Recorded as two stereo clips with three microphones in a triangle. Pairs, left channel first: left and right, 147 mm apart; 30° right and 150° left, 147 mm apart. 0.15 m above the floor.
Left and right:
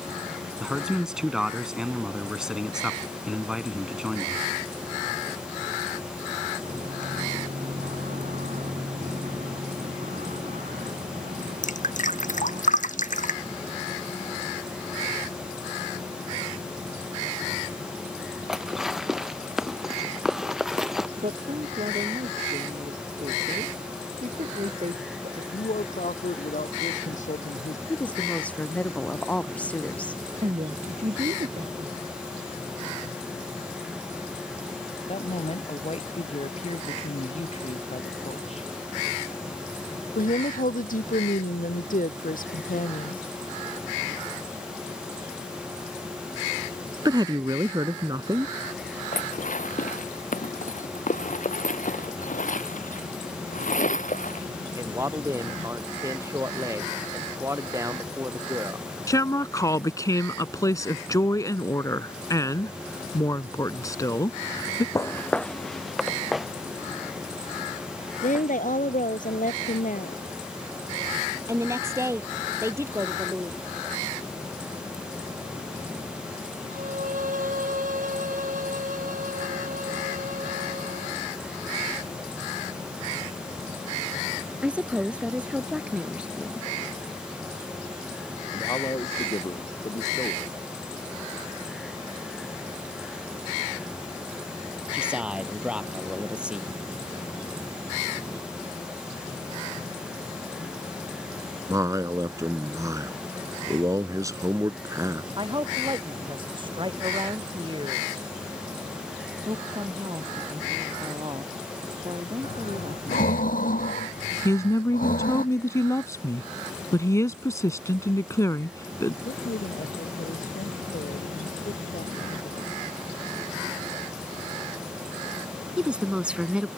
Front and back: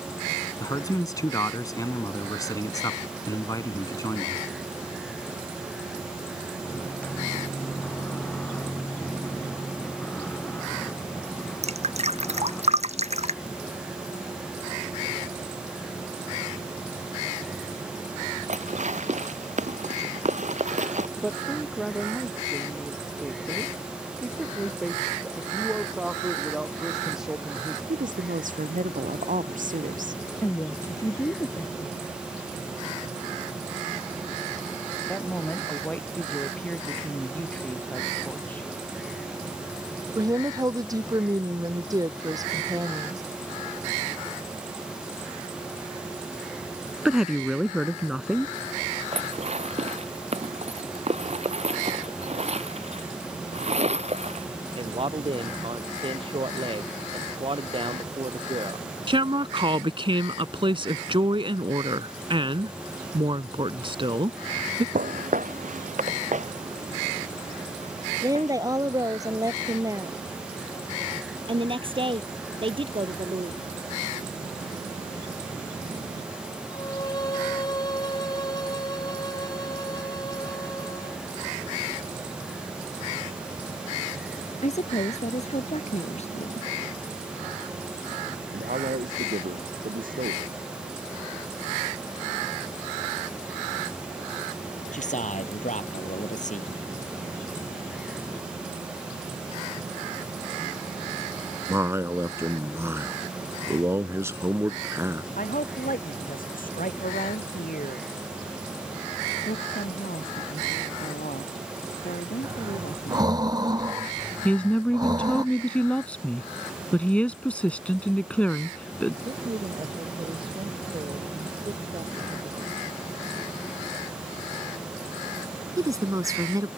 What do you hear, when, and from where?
0.6 s a man speaking: 10° right
6.6 s a microwave: 110° right
11.6 s dripping: 115° left
18.5 s dishes clattering: 175° right
21.2 s a woman speaking: 120° right
25.5 s a man speaking: 65° left
27.9 s a woman speaking: 170° left
30.4 s a woman speaking: 95° right
35.1 s a woman speaking: 50° left
40.1 s a woman speaking: 90° left
47.0 s a woman speaking: 125° right
49.1 s dishes clattering: 110° left
54.8 s a man speaking: 160° right
59.1 s a woman speaking: 140° left
65.0 s footsteps: 155° left; by 68.9 s 175° right
68.2 s a woman speaking: 85° left
71.5 s a woman speaking: 160° right
76.7 s a violin: 90° right
84.6 s a woman speaking: 10° right
88.5 s a man speaking: 150° left
94.9 s a man speaking: 10° right
101.7 s a man speaking: 145° right
105.4 s a man speaking: 35° right
109.5 s a woman speaking: 35° right
112.4 s breathing: 90° left
114.5 s a woman speaking: 45° left
119.2 s a woman speaking: 100° left
125.8 s a woman speaking: 165° right